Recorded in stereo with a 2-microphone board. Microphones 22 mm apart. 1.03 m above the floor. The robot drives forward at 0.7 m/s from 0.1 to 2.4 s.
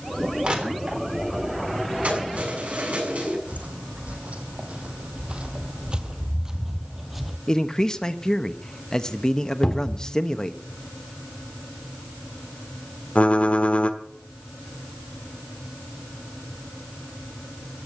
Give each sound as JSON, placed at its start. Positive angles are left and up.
{"t": 0.4, "sound": "crushing", "side_deg": -45, "distance_m": 3.5}
{"t": 2.0, "sound": "keys jangling", "side_deg": -75, "distance_m": 7.5}
{"t": 3.5, "sound": "footsteps", "side_deg": -70, "distance_m": 3.0}
{"t": 7.5, "sound": "a man speaking", "side_deg": 30, "distance_m": 1.0}
{"t": 9.6, "sound": "a cupboard door", "side_deg": 25, "distance_m": 1.3}
{"t": 13.2, "sound": "typing on a keyboard", "side_deg": 60, "distance_m": 1.1}